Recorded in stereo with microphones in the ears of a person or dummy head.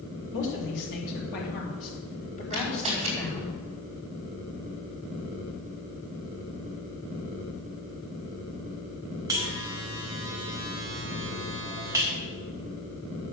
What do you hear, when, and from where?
0.3 s a man speaking: 65° left (ahead or behind), 3 m; by 3.5 s 30° left (ahead or behind), 3.5 m
2.5 s a camera shutter: 35° right (ahead or behind), 3.5 m
9.3 s a buzzer: 15° right (ahead or behind), 1.6 m